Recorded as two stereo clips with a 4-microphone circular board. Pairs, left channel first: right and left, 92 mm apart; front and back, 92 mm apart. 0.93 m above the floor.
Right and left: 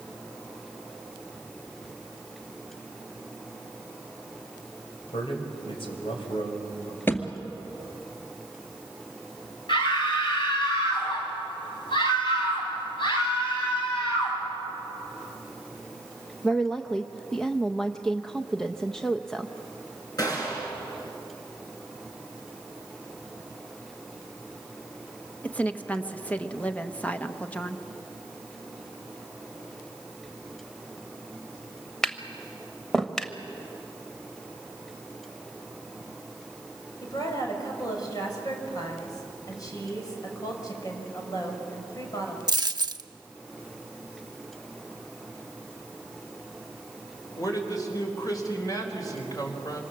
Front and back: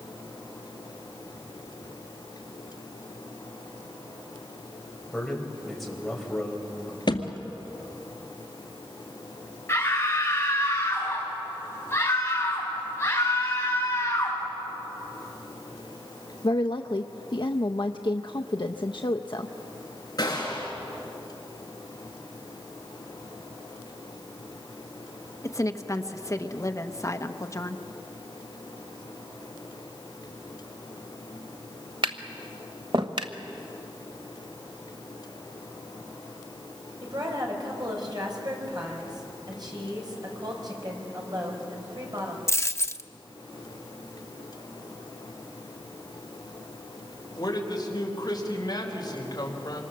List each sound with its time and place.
5.1 s a man speaking: 85° right, 4 m
7.1 s a thud: 25° right, 1.9 m
9.7 s a scream: 65° right, 6 m
16.4 s a woman speaking: 5° right, 0.6 m
20.2 s a gunshot: 45° right, 6 m
25.4 s a woman speaking: 25° right, 1.0 m
32.0 s tapping: 175° right, 1.2 m
37.0 s a woman speaking: 140° right, 5.5 m
42.5 s a dropped coin: 55° left, 0.6 m
47.4 s a man speaking: 45° right, 4 m